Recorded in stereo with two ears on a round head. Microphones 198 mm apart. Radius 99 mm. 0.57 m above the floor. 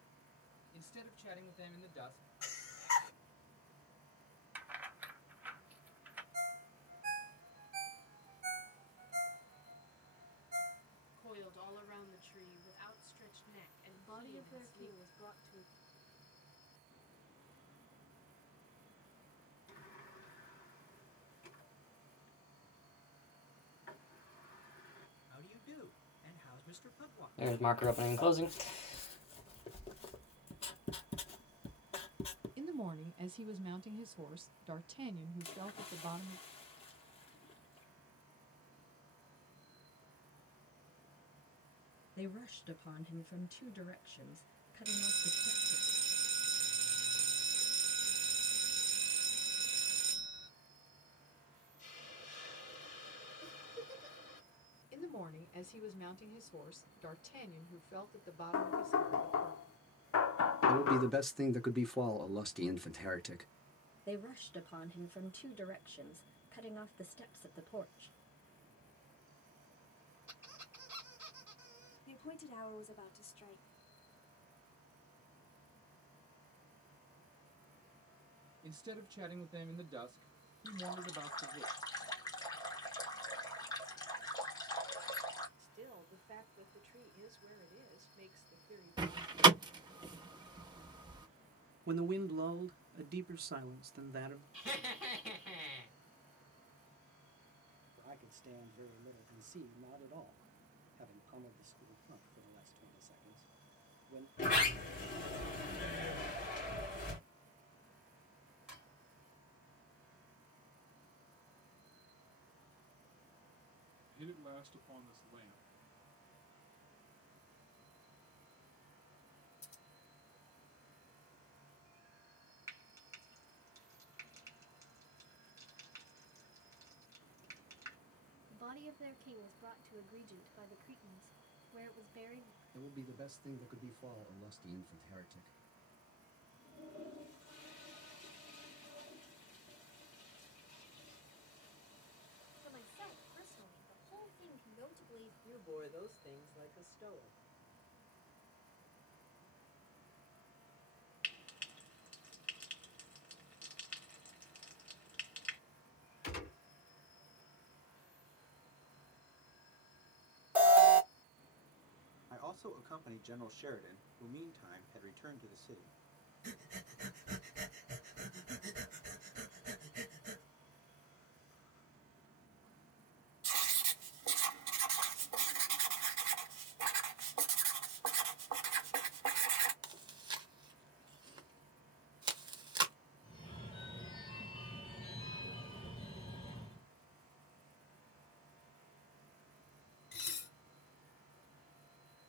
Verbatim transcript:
Instead of chatting with them in the dusk, coiled all around the tree with outstretched neck and the body of their king was brought to a How do you do? And how's Mister Pugwash? There's marker opening and closing. In the morning, as he was mounting his horse, D'Artagnan, who felt at the bottom of They rushed upon him from two directions, cutting off the captain. In the morning, as he was mounting his horse, D'Artagnan, who felt at the bottom of his heart, It would be the best thing that could befall a lusty infant heretic. They rushed upon him from two directions, cutting off the steps of the porch. The appointed hour was about to strike. Instead of chatting with them in the dusk, he wandered about the wood. Still, the fact that the tree is where it is makes the theory... When the wind lulled, a deeper silence than that of... I can stand very little and see not at all, having pummeled the school front for the last twenty seconds. When... Hit at last upon this lamp. The body of their king was brought to Agrigent by the Cretans, where it was buried. It will be the best thing that could befall a lusty infant heretic. For myself, personally, the whole thing can go to blaze. You bore those things like a stoic. Also accompanied General Sheridan, who meantime had returned to the city.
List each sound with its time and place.
0.7 s a man speaking: 30° left (ahead or behind), 1.4 m
2.4 s breathing: 70° left (ahead or behind), 0.9 m
4.5 s keys jangling: 5° right (ahead or behind), 0.5 m
6.3 s a ringtone: 35° right (ahead or behind), 1.1 m
11.2 s a woman speaking: 40° left (ahead or behind), 1.6 m
14.0 s a woman speaking: 15° left (ahead or behind), 1.3 m
19.7 s a sliding door: 40° left (ahead or behind), 2.0 m
25.3 s a man speaking: 50° left (ahead or behind), 1.0 m
27.4 s writing: 25° left (ahead or behind), 0.8 m
32.6 s a woman speaking: 25° right (ahead or behind), 0.6 m
35.4 s a splash: 25° left (ahead or behind), 1.0 m
42.2 s a woman speaking: 45° left (ahead or behind), 1.9 m
44.9 s a bell: 25° right (ahead or behind), 0.5 m
51.8 s a hiss: 35° left (ahead or behind), 1.6 m
53.4 s a giggle: 5° right (ahead or behind), 1.7 m
54.9 s a woman speaking: 40° left (ahead or behind), 1.9 m
58.5 s knocking: 65° left (ahead or behind), 0.6 m
60.7 s a man speaking: centre (ahead or behind), 1.0 m
64.1 s a woman speaking: 10° left (ahead or behind), 1.1 m
70.3 s a squeak: 10° right (ahead or behind), 1.7 m
72.1 s a woman speaking: 25° left (ahead or behind), 1.0 m
78.6 s a man speaking: 20° right (ahead or behind), 0.7 m
80.7 s a running tap: 15° left (ahead or behind), 0.8 m
85.6 s a woman speaking: 35° right (ahead or behind), 1.4 m
89.0 s a door slam: 20° right (ahead or behind), 0.8 m
91.9 s a man speaking: 45° right (ahead or behind), 0.8 m
94.5 s laughter: 5° right (ahead or behind), 1.9 m
98.0 s a man speaking: 35° right (ahead or behind), 0.8 m
104.4 s a sliding door: 35° left (ahead or behind), 1.8 m
108.7 s dishes clattering: 5° right (ahead or behind), 1.6 m
114.1 s a man speaking: 25° right (ahead or behind), 0.9 m
119.6 s scissors: 30° left (ahead or behind), 1.9 m
122.7 s frying: 15° right (ahead or behind), 1.2 m
128.5 s a woman speaking: 35° right (ahead or behind), 1.0 m
132.7 s a man speaking: 20° right (ahead or behind), 1.1 m
136.6 s a toilet flushing: 35° left (ahead or behind), 1.7 m
142.6 s a woman speaking: 25° left (ahead or behind), 1.8 m
145.4 s a woman speaking: 10° left (ahead or behind), 1.7 m
151.2 s frying: 5° left (ahead or behind), 1.0 m
156.2 s a gunshot: 40° left (ahead or behind), 1.6 m
160.6 s an alarm: 5° right (ahead or behind), 0.7 m
162.3 s a man speaking: 20° right (ahead or behind), 0.8 m
166.4 s breathing: 35° right (ahead or behind), 1.2 m
173.4 s writing: 85° right, 0.8 m
179.8 s chewing: 20° right (ahead or behind), 0.7 m
183.2 s a phone ringing: 20° left (ahead or behind), 1.7 m
190.1 s dishes clattering: 50° left (ahead or behind), 1.7 m